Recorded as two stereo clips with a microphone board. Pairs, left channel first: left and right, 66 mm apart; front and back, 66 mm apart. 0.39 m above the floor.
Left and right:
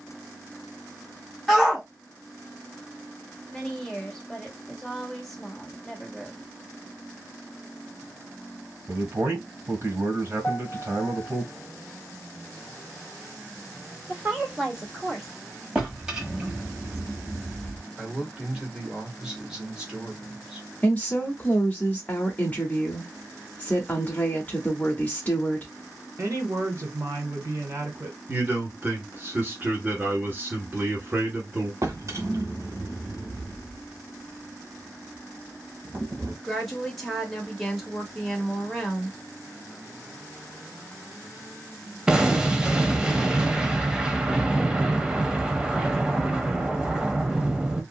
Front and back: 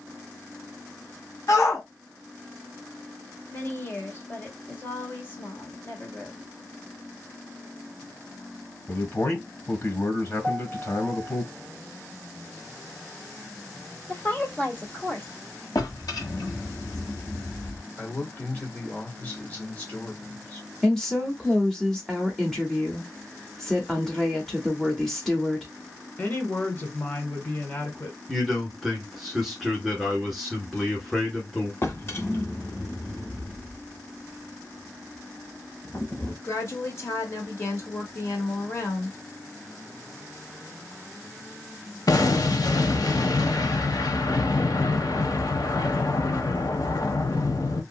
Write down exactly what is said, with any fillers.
Many years, but it is always small, never grew. Any point? Both these murders happened at the time of the full... The Fireflies, of course. I looked into the offices and storerooms. And so closes our interview, said Andrea to the worthy steward. Any words of mine would be inadequate. You don't think, sister, that I was simply afraid of the... Gradually, Tad now began to work the animal around.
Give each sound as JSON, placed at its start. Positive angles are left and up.
{"t": 1.5, "sound": "a shout", "azimuth_deg": 15, "distance_m": 1.7}
{"t": 3.5, "sound": "a woman speaking", "azimuth_deg": 15, "distance_m": 1.6}
{"t": 8.9, "sound": "a man speaking", "azimuth_deg": -45, "distance_m": 1.8}
{"t": 10.4, "sound": "a piano", "azimuth_deg": 40, "distance_m": 1.9}
{"t": 14.1, "sound": "a woman speaking", "azimuth_deg": -20, "distance_m": 1.5}
{"t": 15.8, "sound": "a drawer", "azimuth_deg": -10, "distance_m": 1.4}
{"t": 18.0, "sound": "a man speaking", "azimuth_deg": -25, "distance_m": 1.4}
{"t": 20.8, "sound": "a woman speaking", "azimuth_deg": 75, "distance_m": 0.8}
{"t": 26.2, "sound": "a woman speaking", "azimuth_deg": -55, "distance_m": 1.7}
{"t": 28.3, "sound": "a man speaking", "azimuth_deg": -90, "distance_m": 1.5}
{"t": 31.8, "sound": "a drawer", "azimuth_deg": -50, "distance_m": 1.0}
{"t": 36.4, "sound": "a woman speaking", "azimuth_deg": 5, "distance_m": 1.6}
{"t": 42.1, "sound": "an explosion", "azimuth_deg": -15, "distance_m": 0.7}